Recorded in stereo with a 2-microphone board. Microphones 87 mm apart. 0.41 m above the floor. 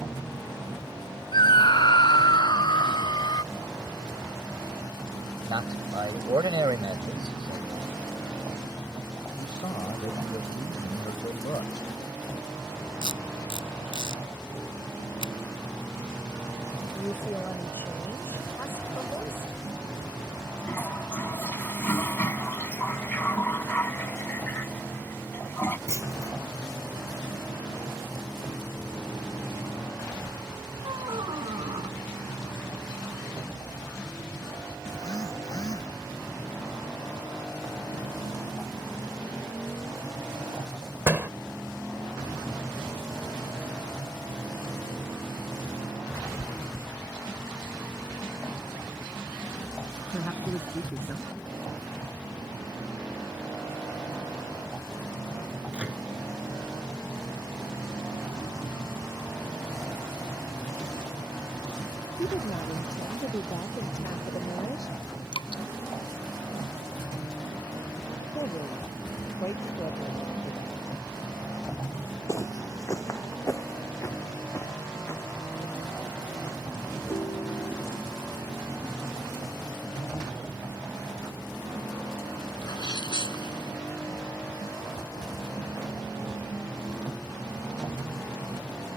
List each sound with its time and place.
1.3 s a scream: 65° left (ahead or behind); by 3.4 s 55° left (ahead or behind)
5.5 s a man speaking: 60° right (ahead or behind)
9.3 s a man speaking: 60° left (ahead or behind)
13.0 s tape being pulled: 75° left (ahead or behind)
16.9 s a woman speaking: 25° left (ahead or behind)
20.7 s a toilet flushing: 25° left (ahead or behind)
25.9 s a clunk: 40° right (ahead or behind)
30.8 s a squeak: 75° right (ahead or behind)
34.9 s a phone buzzing: 45° left (ahead or behind)
41.1 s a door slam: 25° right (ahead or behind)
46.4 s chewing: 10° right (ahead or behind)
50.1 s a man speaking: 20° left (ahead or behind)
55.7 s a microwave: 15° right (ahead or behind)
62.2 s a woman speaking: 45° left (ahead or behind)
65.3 s dripping: 75° left (ahead or behind)
68.3 s a woman speaking: 40° left (ahead or behind)
72.3 s footsteps: 45° left (ahead or behind); by 78.0 s 30° left (ahead or behind)
77.1 s a ringtone: 75° left (ahead or behind)
82.6 s a sneeze: 60° left (ahead or behind)